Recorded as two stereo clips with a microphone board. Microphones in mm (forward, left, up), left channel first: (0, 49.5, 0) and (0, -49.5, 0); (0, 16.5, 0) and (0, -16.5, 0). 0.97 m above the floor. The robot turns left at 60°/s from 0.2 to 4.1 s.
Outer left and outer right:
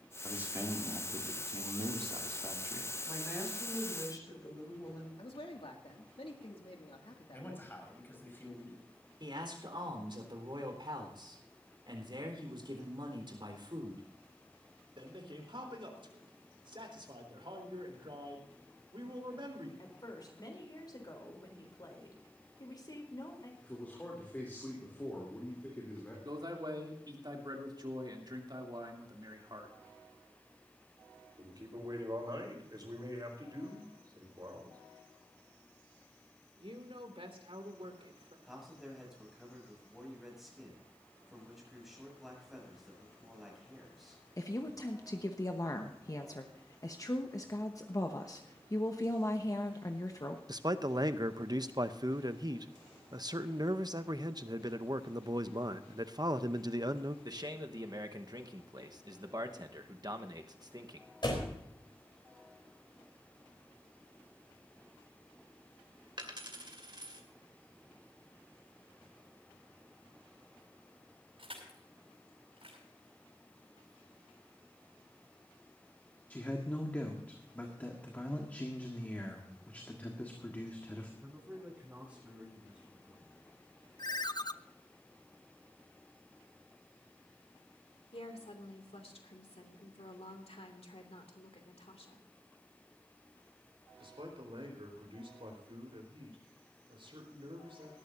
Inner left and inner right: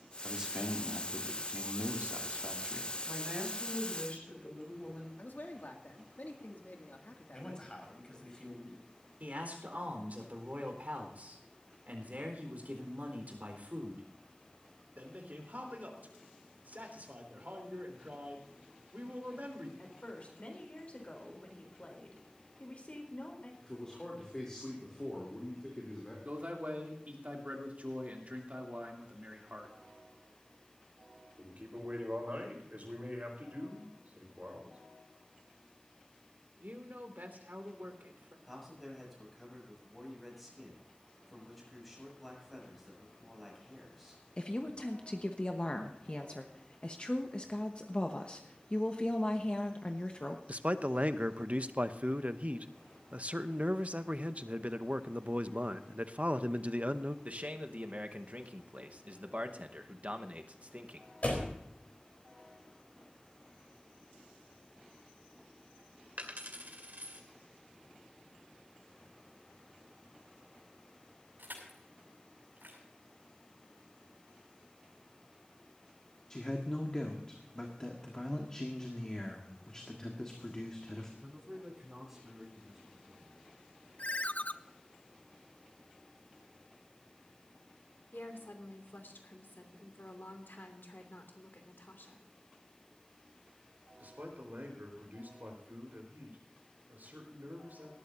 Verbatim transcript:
I was fanning that with the news satisfactory. My master would wish that the little woman... I was wearing black then. Many things made me unhappy that I went to Howard because they feel weak. He asked alms at the royal palace, and there he was given money to buy food. Then they came hopping up to me, satisfied their hunger and cried, "We will remember you." At first, many years ago, when he played, he received no... If it was hard to face sleep before, what do you think it is now? Go thy way, eat thy bread with joy, and drink thy wine with a merry heart. Should we keep him waiting all night, as we may have to do? Well, you know best how to work it. Tops of their heads were covered with warty red skin, from which grew short black feathers that looked more like hairs. If you attempt to give the alarm, he answered, as true as God's above us, you will feel my hand on your throat. Despite the languor produced by food and heat, a certain nervous apprehension had been at work in the boy's mind, and had followed him into the unknown. The shame of the American drinking place is the bartender who dominates its thinking. She had no doubt but that the violent change in the air which the tempest produced had a... I'm afraid I cannot spare you this one. Jan suddenly flushed crimson and for a long time tried not to look at Natasha. Despite the languor produced by food and heat, a certain nervous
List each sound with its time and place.
0.2 s a man speaking: 10° right, 2.5 m; by 3.0 s 170° right, 2.5 m
3.1 s a woman speaking: 160° right, 8 m; by 5.1 s 140° left, 8 m
5.2 s a man speaking: 65° left (ahead or behind), 2 m
7.3 s a man speaking: 20° left (ahead or behind), 5 m
9.2 s a man speaking: 50° right (ahead or behind), 4 m
15.0 s a man speaking: 55° right (ahead or behind), 3.5 m
19.8 s a woman speaking: 40° left (ahead or behind), 3.5 m
23.6 s a man speaking: 20° left (ahead or behind), 3 m
26.2 s a man speaking: 45° right (ahead or behind), 2.5 m
31.4 s a man speaking: 45° right (ahead or behind), 4.5 m
36.6 s a woman speaking: 70° right (ahead or behind), 2.5 m
38.5 s a man speaking: centre (ahead or behind), 7.5 m
44.4 s a woman speaking: 35° left (ahead or behind), 1.1 m
50.5 s a man speaking: 45° right (ahead or behind), 0.7 m
57.2 s a man speaking: 45° right (ahead or behind), 1.1 m
61.2 s a door slam: 50° left (ahead or behind), 3.5 m
66.2 s a dropped coin: 50° right (ahead or behind), 1.9 m
71.4 s crushing: 75° right (ahead or behind), 6 m
76.3 s a man speaking: 20° left (ahead or behind), 1.6 m
81.2 s a man speaking: 10° right (ahead or behind), 8.5 m
84.0 s a ringtone: 45° left (ahead or behind), 0.5 m
88.1 s a woman speaking: 85° left, 2.5 m
94.0 s a man speaking: 65° right (ahead or behind), 4 m